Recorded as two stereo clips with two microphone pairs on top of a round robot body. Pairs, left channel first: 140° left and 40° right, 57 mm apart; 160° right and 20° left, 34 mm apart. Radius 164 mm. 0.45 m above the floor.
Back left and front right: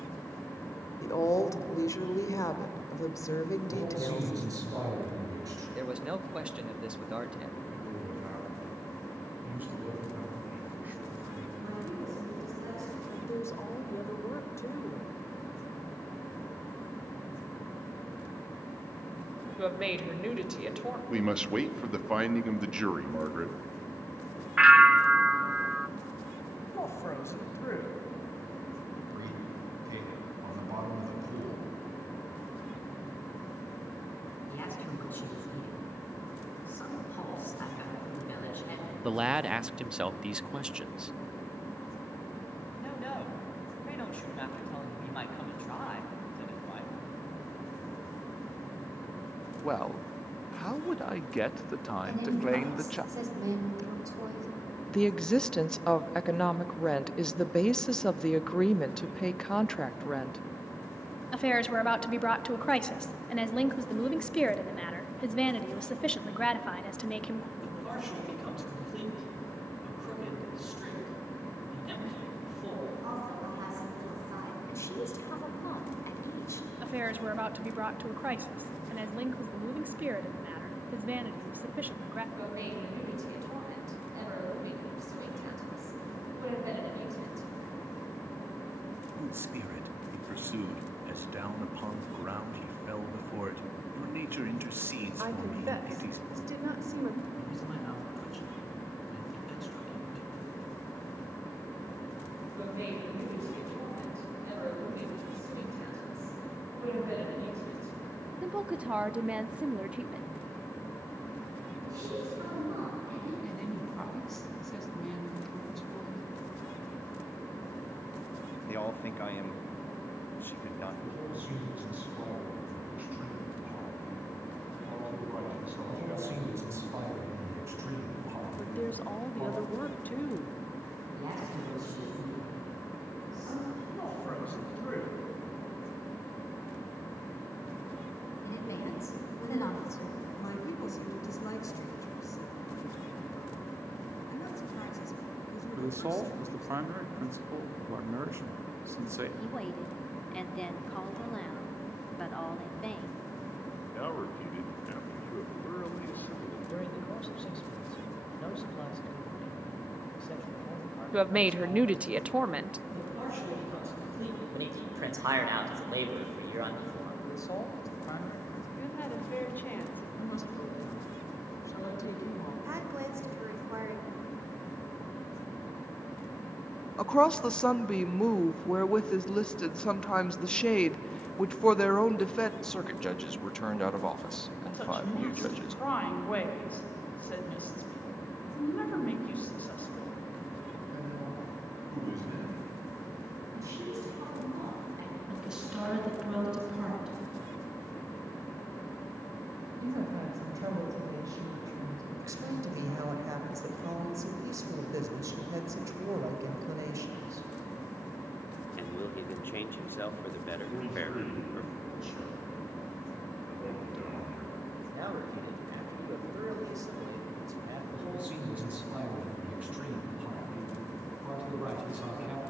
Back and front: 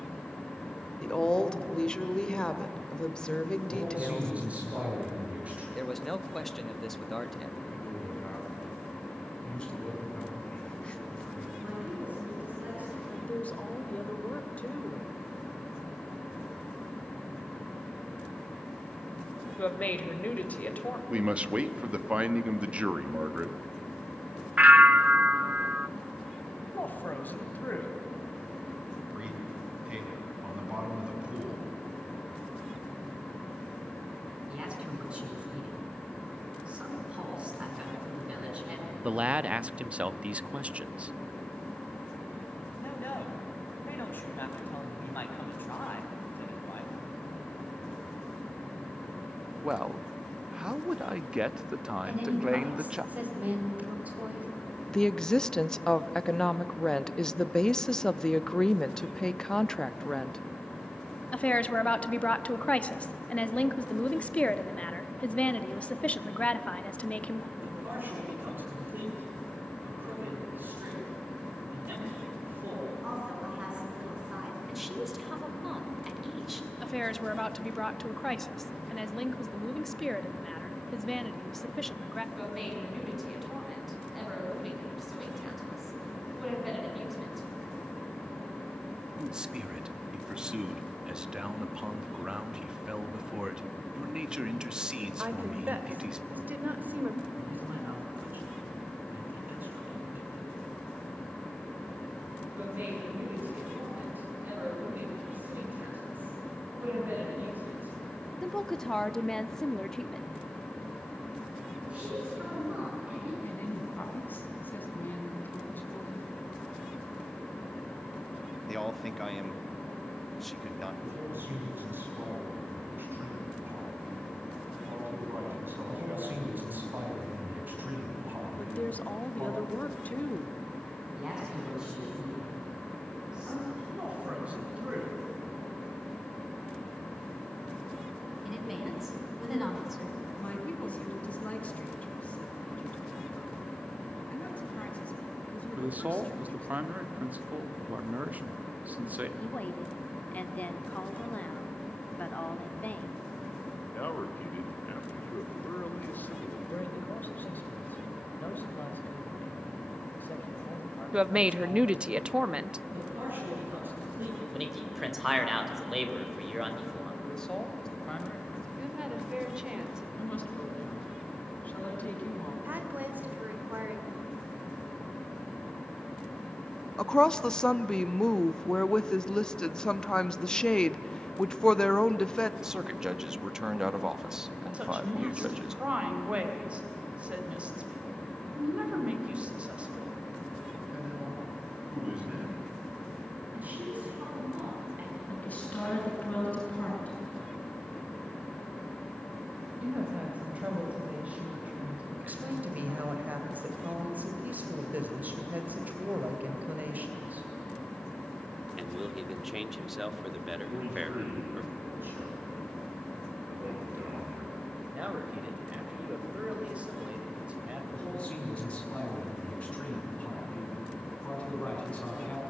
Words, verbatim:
The old, leisurely habit of observing details. There was no question of this with Artem. My goodness, this last one. There's all the other work, too. To have made her nudity a tort. We must wait for the finding of the jury, Margaret. All frozen through. Read tape on the bottom of the pool. He asked her what she was reading. Some pulse stuck out from the village head. The lad asked himself these questions. No, no. Pray don't shoot him after telling him he might come and try, said his wife. Well, how would I get the time to claim the child? The existence of economic rent is the basis of the agreement to pay contract rent. Affairs were about to be brought to a crisis, and as Link was the moving spirit in the matter, his vanity was sufficiently gratified as to make him... When the marshal becomes complete, the crooked strip, the empty full. Also has a little side. If she is to have a plum at each. Affairs were about to be brought to a crisis, and as Link was the moving spirit in the matter, his vanity was sufficiently gratified. Who made her nudity a torment, ever eluding the pursuing Tantalus. It would have been an amusement. Good spirit, he pursued, as down upon the ground he fell before it. Your nature intercedes I for me and pities. This did not seem a... Use my mouth consciously, and the instrument. Who made her nudity a torment, ever eluding the pursuing Tantalus. It would have been an amusement. Simple Qatar demands similar treatment. She is to have a mom, and in the province, says the man with the tortoise boy. They all think I am... She could not... The force used to inspire him with extreme power. All the writings, the whole scene is inspired in the extreme power. But there's all the other work, too. He asked her what she was reading. Some all frozen through. In advance, with an officer. My people seem to dislike strangers, said the Major to Piper. I'm not surprised. For the soul is the primary principle of our nourishment, sensate. He waited, and then called aloud, but all in vain. Now repeated after you have thoroughly assimilated. During the course of six months, no supplies came from India, except for four carts. To have made her nudity a torment. The marshal becomes complete when he keep Prince hired out as a laborer for a year on Niflheim. For the soul is the primary principle. You have had a fair chance. I must go now. Shall I take you home? Pat glanced at her inquiringly. Across the sunbeam move, wherewith is listed sometimes the shade, which for their own defense circuit judges were turned out of office, and Such five new judges. Prying ways, said Missus Beale, will never make you successful. And why? Who is Minnie? If she is to have a mom, like a star that dwelt apart. You have had some trouble today, Sheila Trent. Explain to me how it happens that following so peaceful a business you had such warlike inclinations. And will he then change himself for the better? Fair. Now repeated after you have thoroughly assimilated its mad. The whole scene was inspired in the extreme power. Part of the writings are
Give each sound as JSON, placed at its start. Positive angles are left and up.
{"t": 1.0, "sound": "a woman speaking", "azimuth_deg": 140, "distance_m": 2.0}
{"t": 3.7, "sound": "a man speaking", "azimuth_deg": -30, "distance_m": 9.5}
{"t": 5.8, "sound": "a man speaking", "azimuth_deg": -105, "distance_m": 1.3}
{"t": 7.7, "sound": "a man speaking", "azimuth_deg": -100, "distance_m": 5.0}
{"t": 11.6, "sound": "a woman speaking", "azimuth_deg": -20, "distance_m": 7.0}
{"t": 13.1, "sound": "a woman speaking", "azimuth_deg": 165, "distance_m": 3.0}
{"t": 19.6, "sound": "a woman speaking", "azimuth_deg": -125, "distance_m": 3.0}
{"t": 21.1, "sound": "a man speaking", "azimuth_deg": 30, "distance_m": 1.4}
{"t": 24.6, "sound": "a bell", "azimuth_deg": 25, "distance_m": 0.8}
{"t": 26.7, "sound": "a man speaking", "azimuth_deg": 175, "distance_m": 3.5}
{"t": 29.1, "sound": "a man speaking", "azimuth_deg": -40, "distance_m": 5.0}
{"t": 34.5, "sound": "a man speaking", "azimuth_deg": 80, "distance_m": 5.5}
{"t": 39.0, "sound": "a man speaking", "azimuth_deg": 25, "distance_m": 0.8}
{"t": 42.8, "sound": "a man speaking", "azimuth_deg": -155, "distance_m": 4.0}
{"t": 49.6, "sound": "a man speaking", "azimuth_deg": 80, "distance_m": 0.8}
{"t": 52.0, "sound": "a woman speaking", "azimuth_deg": -20, "distance_m": 4.0}
{"t": 54.9, "sound": "a woman speaking", "azimuth_deg": -170, "distance_m": 0.9}
{"t": 61.3, "sound": "a woman speaking", "azimuth_deg": -160, "distance_m": 1.6}
{"t": 67.6, "sound": "a man speaking", "azimuth_deg": 40, "distance_m": 9.5}
{"t": 73.0, "sound": "a woman speaking", "azimuth_deg": -40, "distance_m": 8.0}
{"t": 74.7, "sound": "a woman speaking", "azimuth_deg": 110, "distance_m": 3.5}
{"t": 76.8, "sound": "a woman speaking", "azimuth_deg": -90, "distance_m": 1.2}
{"t": 82.3, "sound": "a woman speaking", "azimuth_deg": -70, "distance_m": 6.5}
{"t": 89.2, "sound": "a man speaking", "azimuth_deg": -40, "distance_m": 1.6}
{"t": 95.2, "sound": "a woman speaking", "azimuth_deg": -10, "distance_m": 2.0}
{"t": 97.3, "sound": "a man speaking", "azimuth_deg": 45, "distance_m": 8.0}
{"t": 102.5, "sound": "a woman speaking", "azimuth_deg": -5, "distance_m": 7.5}
{"t": 108.4, "sound": "a woman speaking", "azimuth_deg": -110, "distance_m": 0.8}
{"t": 111.8, "sound": "a woman speaking", "azimuth_deg": -35, "distance_m": 8.0}
{"t": 113.4, "sound": "a woman speaking", "azimuth_deg": -140, "distance_m": 4.5}
{"t": 118.7, "sound": "a man speaking", "azimuth_deg": 125, "distance_m": 1.7}
{"t": 121.0, "sound": "a man speaking", "azimuth_deg": 20, "distance_m": 6.5}
{"t": 125.9, "sound": "a man speaking", "azimuth_deg": -5, "distance_m": 5.0}
{"t": 128.6, "sound": "a woman speaking", "azimuth_deg": -170, "distance_m": 1.4}
{"t": 131.2, "sound": "a man speaking", "azimuth_deg": -45, "distance_m": 5.5}
{"t": 133.9, "sound": "a man speaking", "azimuth_deg": 70, "distance_m": 5.0}
{"t": 138.4, "sound": "a woman speaking", "azimuth_deg": 105, "distance_m": 5.5}
{"t": 140.4, "sound": "a woman speaking", "azimuth_deg": 155, "distance_m": 5.0}
{"t": 145.8, "sound": "a man speaking", "azimuth_deg": -10, "distance_m": 1.4}
{"t": 149.4, "sound": "a woman speaking", "azimuth_deg": -155, "distance_m": 1.7}
{"t": 153.9, "sound": "a man speaking", "azimuth_deg": -170, "distance_m": 2.5}
{"t": 156.7, "sound": "a man speaking", "azimuth_deg": -150, "distance_m": 3.5}
{"t": 161.1, "sound": "a woman speaking", "azimuth_deg": 0, "distance_m": 0.8}
{"t": 162.9, "sound": "a man speaking", "azimuth_deg": 0, "distance_m": 8.5}
{"t": 164.5, "sound": "a man speaking", "azimuth_deg": -65, "distance_m": 3.0}
{"t": 167.2, "sound": "a man speaking", "azimuth_deg": 135, "distance_m": 3.0}
{"t": 168.8, "sound": "a woman speaking", "azimuth_deg": 90, "distance_m": 2.0}
{"t": 170.2, "sound": "a woman speaking", "azimuth_deg": 165, "distance_m": 5.0}
{"t": 172.6, "sound": "a woman speaking", "azimuth_deg": -5, "distance_m": 3.0}
{"t": 177.0, "sound": "a woman speaking", "azimuth_deg": -175, "distance_m": 0.9}
{"t": 182.6, "sound": "a man speaking", "azimuth_deg": 90, "distance_m": 1.4}
{"t": 184.7, "sound": "a woman speaking", "azimuth_deg": 75, "distance_m": 3.5}
{"t": 190.9, "sound": "a man speaking", "azimuth_deg": -40, "distance_m": 9.5}
{"t": 193.5, "sound": "a woman speaking", "azimuth_deg": -15, "distance_m": 5.5}
{"t": 195.3, "sound": "a woman speaking", "azimuth_deg": -120, "distance_m": 7.0}
{"t": 199.8, "sound": "a woman speaking", "azimuth_deg": -25, "distance_m": 3.5}
{"t": 202.2, "sound": "a woman speaking", "azimuth_deg": -15, "distance_m": 2.5}
{"t": 208.8, "sound": "a man speaking", "azimuth_deg": 105, "distance_m": 1.6}
{"t": 210.7, "sound": "a man speaking", "azimuth_deg": 35, "distance_m": 9.0}
{"t": 214.9, "sound": "a man speaking", "azimuth_deg": -30, "distance_m": 3.5}
{"t": 217.9, "sound": "a man speaking", "azimuth_deg": -105, "distance_m": 7.0}